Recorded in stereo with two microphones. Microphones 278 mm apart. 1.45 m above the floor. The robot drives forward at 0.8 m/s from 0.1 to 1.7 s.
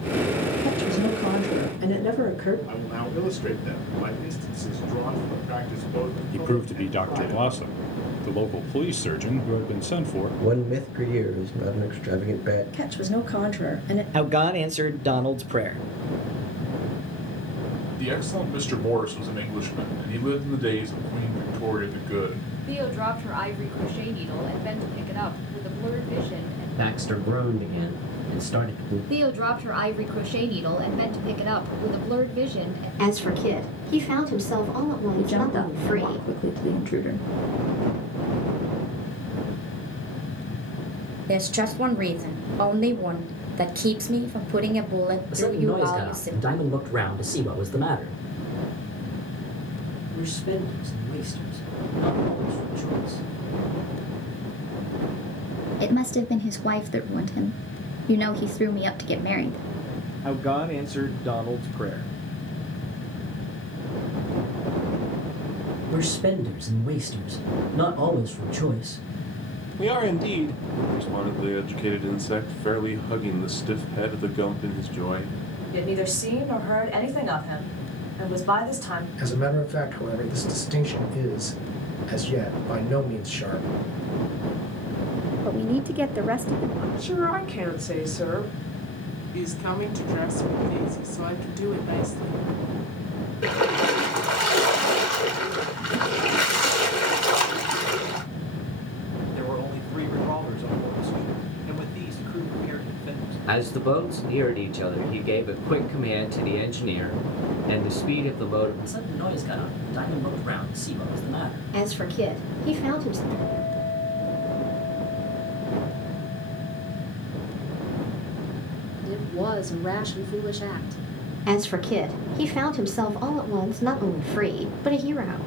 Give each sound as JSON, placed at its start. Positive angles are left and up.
{"t": 0.6, "sound": "a woman speaking", "side_deg": 70, "distance_m": 1.9}
{"t": 2.7, "sound": "a man speaking", "side_deg": 85, "distance_m": 2.0}
{"t": 6.3, "sound": "a man speaking", "side_deg": 25, "distance_m": 0.6}
{"t": 10.4, "sound": "a man speaking", "side_deg": -35, "distance_m": 0.7}
{"t": 12.7, "sound": "a woman speaking", "side_deg": 40, "distance_m": 0.8}
{"t": 14.1, "sound": "a man speaking", "side_deg": -25, "distance_m": 0.6}
{"t": 18.0, "sound": "a man speaking", "side_deg": 5, "distance_m": 2.0}
{"t": 22.7, "sound": "a woman speaking", "side_deg": -5, "distance_m": 1.3}
{"t": 26.8, "sound": "a man speaking", "side_deg": -60, "distance_m": 0.7}
{"t": 29.1, "sound": "a woman speaking", "side_deg": -60, "distance_m": 0.5}
{"t": 33.0, "sound": "a woman speaking", "side_deg": 85, "distance_m": 1.6}
{"t": 35.2, "sound": "a woman speaking", "side_deg": 45, "distance_m": 0.7}
{"t": 41.3, "sound": "a woman speaking", "side_deg": -30, "distance_m": 1.0}
{"t": 45.3, "sound": "a man speaking", "side_deg": 5, "distance_m": 3.0}
{"t": 50.1, "sound": "a man speaking", "side_deg": 65, "distance_m": 1.7}
{"t": 55.8, "sound": "a woman speaking", "side_deg": 40, "distance_m": 0.6}
{"t": 60.2, "sound": "a man speaking", "side_deg": 0, "distance_m": 0.6}
{"t": 65.9, "sound": "a man speaking", "side_deg": -45, "distance_m": 1.0}
{"t": 69.8, "sound": "a man speaking", "side_deg": 20, "distance_m": 0.9}
{"t": 75.7, "sound": "a woman speaking", "side_deg": 70, "distance_m": 3.0}
{"t": 79.2, "sound": "a man speaking", "side_deg": 50, "distance_m": 2.5}
{"t": 85.5, "sound": "a woman speaking", "side_deg": -5, "distance_m": 0.6}
{"t": 86.8, "sound": "a woman speaking", "side_deg": 0, "distance_m": 1.5}
{"t": 89.3, "sound": "a woman speaking", "side_deg": 80, "distance_m": 1.0}
{"t": 93.4, "sound": "a splash", "side_deg": 60, "distance_m": 0.9}
{"t": 99.3, "sound": "a man speaking", "side_deg": 75, "distance_m": 1.5}
{"t": 103.5, "sound": "a man speaking", "side_deg": 65, "distance_m": 0.6}
{"t": 108.8, "sound": "a man speaking", "side_deg": 60, "distance_m": 1.8}
{"t": 111.7, "sound": "a woman speaking", "side_deg": 55, "distance_m": 1.9}
{"t": 113.3, "sound": "a guitar", "side_deg": 50, "distance_m": 2.5}
{"t": 119.0, "sound": "a woman speaking", "side_deg": 15, "distance_m": 1.2}
{"t": 121.5, "sound": "a woman speaking", "side_deg": -5, "distance_m": 1.3}